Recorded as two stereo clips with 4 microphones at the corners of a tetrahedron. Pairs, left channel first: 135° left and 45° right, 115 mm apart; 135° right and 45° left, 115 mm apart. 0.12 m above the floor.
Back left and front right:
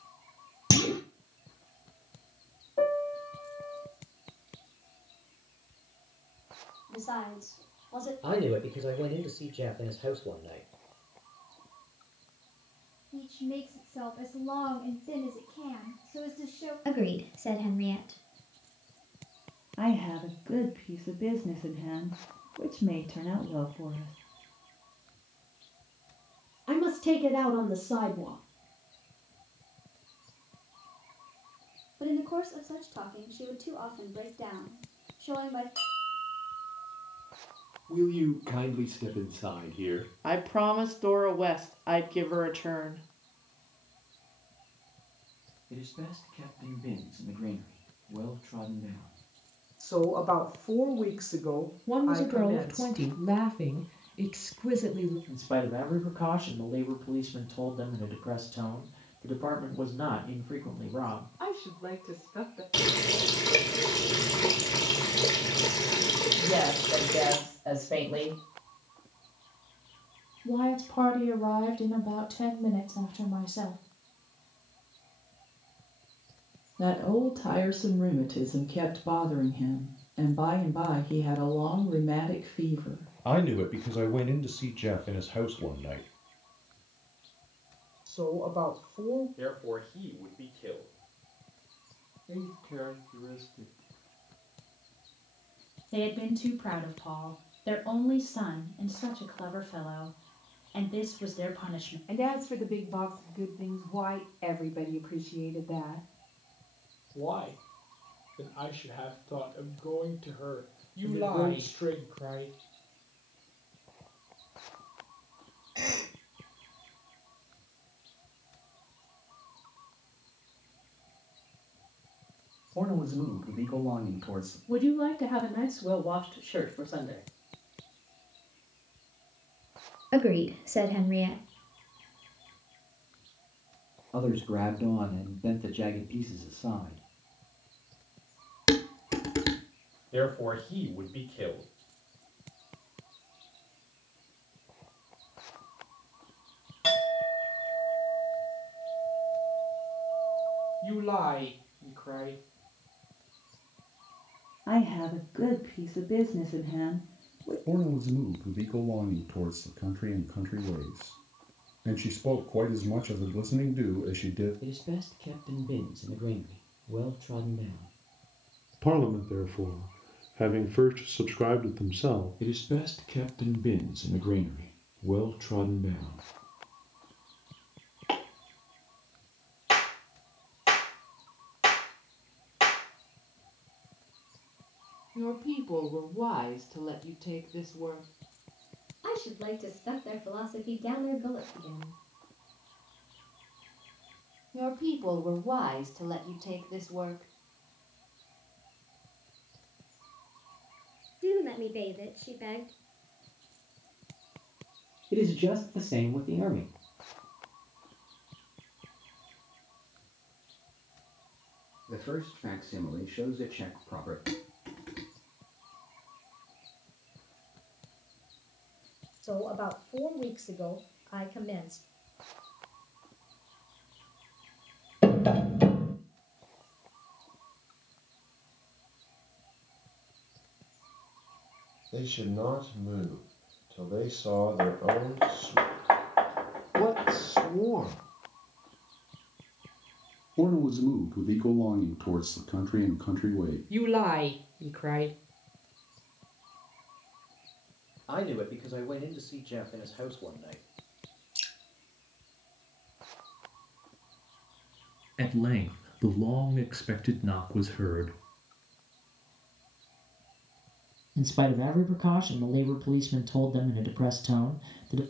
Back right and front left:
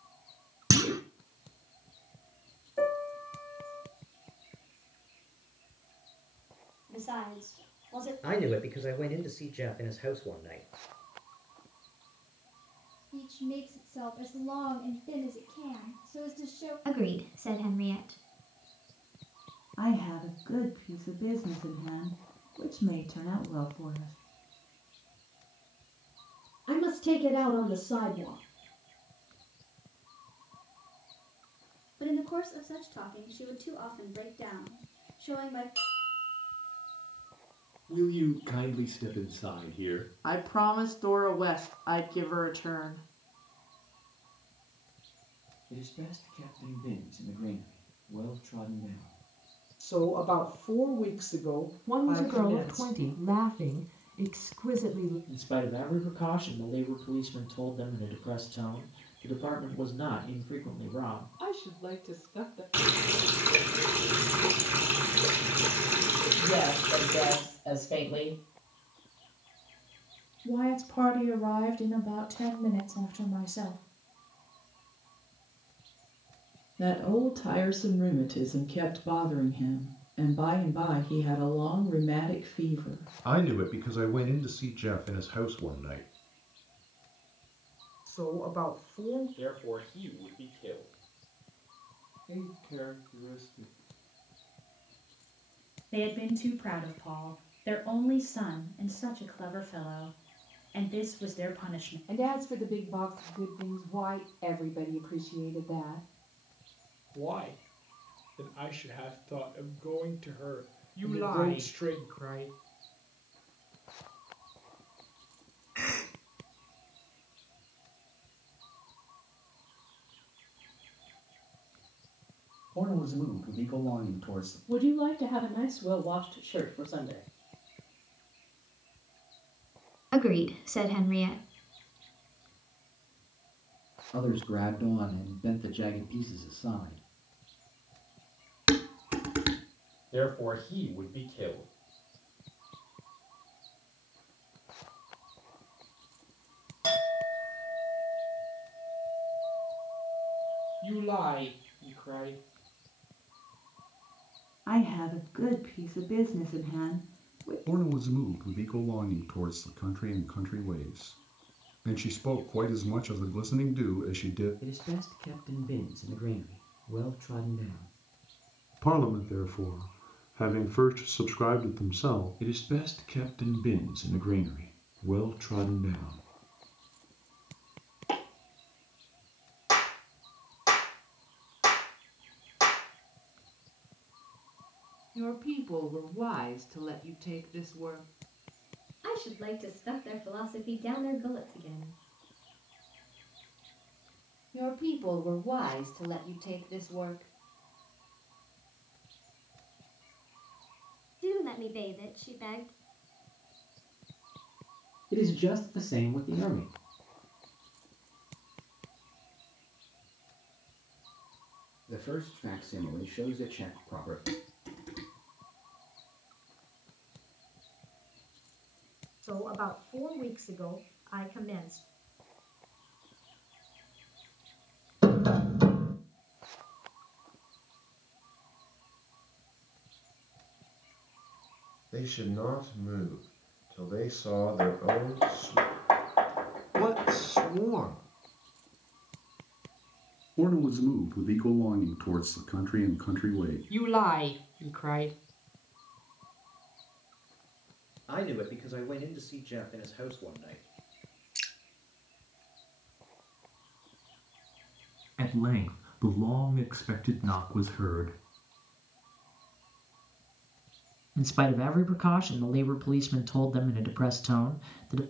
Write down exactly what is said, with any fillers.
Besides, was it... I knew it because I went in to see Jeff in his house one night. Each makes itself as long and thin as it can, so as to show... Agreed, said Henriette. I have a good piece of business in hand, which may turn out well for us. I must take it out on the sidewalk. But in the course of such talking, she would too often break down, showing by... Will you kindly step inside here? I promised Dora West I'd give her a turn. It is best kept in bins in the granary, well trodden down. So about four weeks ago, one was I a girl commenced. of twenty, laughing, exquisitely. In spite of every precaution the labor policeman told them in a depressed tone, the department was not infrequently robbed. I should like to stuff that. Yes, said Des, as faintly. Wyatt's party arrived in about ten minutes after myself. That old tiresome rheumatism kept bothering him, and by and by he had a long rheumatic fever. I knew it because I went in to see Jeff in his house one night. So about four... Therefore he would be killed. A characteristic. They had been too proud of Paul, their only son and such a clever fellow, and this was their punishment. And as for the big box of good things, why, everybody appreciated that. Why? Then I should have thought of going to her. You lie. Straight and cried. Horner was moved with equal longing towards... Would you like to have a nice, well-washed shirt for Sunday? Agreed, said Henriette. Others grabbed on and bent the jagged pieces aside. Therefore he would be killed. You lie, he cried. I have a good piece of business in hand. Horner was moved with equal longing towards the country and country ways, and she spoke quite as much of the glistening dew as she did. It is best kept in bins in the granary, well trodden down. Parliament, therefore, having first subscribed it themselves, it is best kept in bins in the granary, well trodden down. Your people were wise to let you take this work. I should like to stuff their philosophy down their gullets again. Your people were wise to let you take this work. Do let me bathe it, she begged. It is just the same with the army. The first facsimile shows a check proper. So about four weeks ago, I commenced. They should not move till they saw their own swarm. What swarm? Horner was moved with equal longing towards the country and country way. You lie, he cried. I knew it because I went in to see Jeff in his house one night. At length, the long-expected knock was heard. In spite of every precaution the labor policeman told them in a depressed tone, the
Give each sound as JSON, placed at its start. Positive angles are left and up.
{"t": 0.7, "sound": "a clunk", "azimuth_deg": 95, "distance_m": 0.6}
{"t": 2.8, "sound": "a piano", "azimuth_deg": 145, "distance_m": 2.5}
{"t": 6.9, "sound": "a woman speaking", "azimuth_deg": 115, "distance_m": 3.0}
{"t": 8.2, "sound": "a man speaking", "azimuth_deg": -60, "distance_m": 3.0}
{"t": 13.1, "sound": "a woman speaking", "azimuth_deg": 165, "distance_m": 4.0}
{"t": 16.9, "sound": "a woman speaking", "azimuth_deg": 100, "distance_m": 1.8}
{"t": 19.8, "sound": "a woman speaking", "azimuth_deg": -145, "distance_m": 1.3}
{"t": 26.7, "sound": "a woman speaking", "azimuth_deg": -140, "distance_m": 2.0}
{"t": 32.0, "sound": "a woman speaking", "azimuth_deg": -100, "distance_m": 2.5}
{"t": 35.8, "sound": "a bell", "azimuth_deg": -110, "distance_m": 4.0}
{"t": 37.9, "sound": "a man speaking", "azimuth_deg": -115, "distance_m": 2.5}
{"t": 40.2, "sound": "a woman speaking", "azimuth_deg": -125, "distance_m": 1.3}
{"t": 45.7, "sound": "a man speaking", "azimuth_deg": -135, "distance_m": 4.0}
{"t": 49.8, "sound": "a woman speaking", "azimuth_deg": -140, "distance_m": 3.5}
{"t": 51.9, "sound": "a woman speaking", "azimuth_deg": 40, "distance_m": 1.2}
{"t": 55.3, "sound": "a man speaking", "azimuth_deg": -150, "distance_m": 3.0}
{"t": 61.4, "sound": "a woman speaking", "azimuth_deg": -155, "distance_m": 4.0}
{"t": 62.7, "sound": "a running tap", "azimuth_deg": 105, "distance_m": 1.1}
{"t": 66.4, "sound": "a woman speaking", "azimuth_deg": -115, "distance_m": 4.0}
{"t": 70.5, "sound": "a woman speaking", "azimuth_deg": 165, "distance_m": 2.5}
{"t": 76.8, "sound": "a woman speaking", "azimuth_deg": -175, "distance_m": 2.5}
{"t": 83.2, "sound": "a man speaking", "azimuth_deg": 90, "distance_m": 1.3}
{"t": 88.1, "sound": "a woman speaking", "azimuth_deg": -70, "distance_m": 1.5}
{"t": 89.4, "sound": "a man speaking", "azimuth_deg": -140, "distance_m": 3.5}
{"t": 92.3, "sound": "a man speaking", "azimuth_deg": -145, "distance_m": 2.5}
{"t": 95.9, "sound": "a woman speaking", "azimuth_deg": 160, "distance_m": 2.5}
{"t": 102.1, "sound": "a woman speaking", "azimuth_deg": 170, "distance_m": 4.0}
{"t": 107.2, "sound": "a man speaking", "azimuth_deg": 130, "distance_m": 2.5}
{"t": 111.0, "sound": "a woman speaking", "azimuth_deg": -75, "distance_m": 2.0}
{"t": 115.8, "sound": "a cough", "azimuth_deg": -70, "distance_m": 1.7}
{"t": 122.8, "sound": "a man speaking", "azimuth_deg": -140, "distance_m": 5.0}
{"t": 124.7, "sound": "a woman speaking", "azimuth_deg": 175, "distance_m": 4.5}
{"t": 130.1, "sound": "a woman speaking", "azimuth_deg": -55, "distance_m": 1.3}
{"t": 134.1, "sound": "a man speaking", "azimuth_deg": -155, "distance_m": 2.0}
{"t": 138.7, "sound": "dishes clattering", "azimuth_deg": 110, "distance_m": 1.1}
{"t": 140.1, "sound": "a man speaking", "azimuth_deg": 170, "distance_m": 5.0}
{"t": 146.8, "sound": "a clink", "azimuth_deg": 160, "distance_m": 4.0}
{"t": 150.8, "sound": "a woman speaking", "azimuth_deg": -170, "distance_m": 3.5}
{"t": 154.7, "sound": "a woman speaking", "azimuth_deg": 160, "distance_m": 1.4}
{"t": 157.7, "sound": "a man speaking", "azimuth_deg": -45, "distance_m": 1.1}
{"t": 164.6, "sound": "a man speaking", "azimuth_deg": -75, "distance_m": 1.4}
{"t": 168.8, "sound": "a man speaking", "azimuth_deg": -105, "distance_m": 1.2}
{"t": 172.4, "sound": "a man speaking", "azimuth_deg": 125, "distance_m": 1.3}
{"t": 178.1, "sound": "chopping", "azimuth_deg": -135, "distance_m": 4.5}
{"t": 179.7, "sound": "a clap", "azimuth_deg": 165, "distance_m": 5.0}
{"t": 185.2, "sound": "a woman speaking", "azimuth_deg": 120, "distance_m": 1.3}
{"t": 189.0, "sound": "a woman speaking", "azimuth_deg": 150, "distance_m": 2.5}
{"t": 194.5, "sound": "a woman speaking", "azimuth_deg": -95, "distance_m": 3.0}
{"t": 201.2, "sound": "a woman speaking", "azimuth_deg": -80, "distance_m": 1.1}
{"t": 205.1, "sound": "a man speaking", "azimuth_deg": -105, "distance_m": 1.5}
{"t": 211.9, "sound": "a man speaking", "azimuth_deg": -170, "distance_m": 3.0}
{"t": 214.3, "sound": "dishes clattering", "azimuth_deg": -140, "distance_m": 5.0}
{"t": 219.2, "sound": "a woman speaking", "azimuth_deg": 110, "distance_m": 1.5}
{"t": 225.0, "sound": "tapping", "azimuth_deg": 70, "distance_m": 0.8}
{"t": 231.9, "sound": "a man speaking", "azimuth_deg": -80, "distance_m": 2.5}
{"t": 234.6, "sound": "hammering", "azimuth_deg": -115, "distance_m": 3.5}
{"t": 236.8, "sound": "a man speaking", "azimuth_deg": 140, "distance_m": 1.2}
{"t": 240.4, "sound": "a man speaking", "azimuth_deg": 160, "distance_m": 1.8}
{"t": 243.7, "sound": "a woman speaking", "azimuth_deg": -80, "distance_m": 1.2}
{"t": 248.1, "sound": "a man speaking", "azimuth_deg": 170, "distance_m": 3.0}
{"t": 251.3, "sound": "dripping", "azimuth_deg": -50, "distance_m": 0.8}
{"t": 255.2, "sound": "a man speaking", "azimuth_deg": 40, "distance_m": 1.6}
{"t": 261.2, "sound": "a man speaking", "azimuth_deg": -40, "distance_m": 1.4}